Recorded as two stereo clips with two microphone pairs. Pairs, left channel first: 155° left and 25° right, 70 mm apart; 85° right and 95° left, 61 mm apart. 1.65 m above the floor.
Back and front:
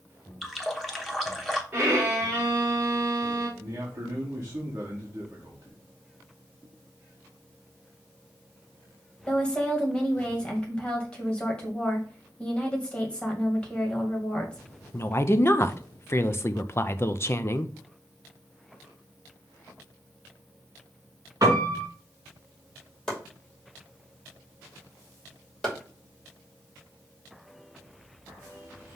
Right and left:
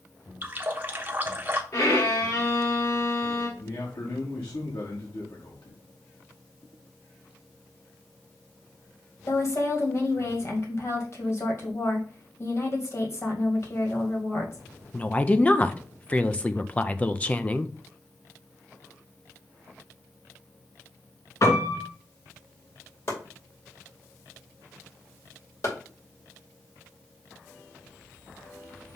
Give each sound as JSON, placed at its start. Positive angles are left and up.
{"t": 0.4, "sound": "a running tap", "azimuth_deg": 70, "distance_m": 0.9}
{"t": 1.7, "sound": "a violin", "azimuth_deg": -80, "distance_m": 3.0}
{"t": 3.6, "sound": "a man speaking", "azimuth_deg": -75, "distance_m": 1.3}
{"t": 9.3, "sound": "a woman speaking", "azimuth_deg": -130, "distance_m": 2.5}
{"t": 14.9, "sound": "a woman speaking", "azimuth_deg": -155, "distance_m": 0.6}
{"t": 21.4, "sound": "a piano", "azimuth_deg": -55, "distance_m": 2.5}
{"t": 23.1, "sound": "chopping", "azimuth_deg": -120, "distance_m": 2.5}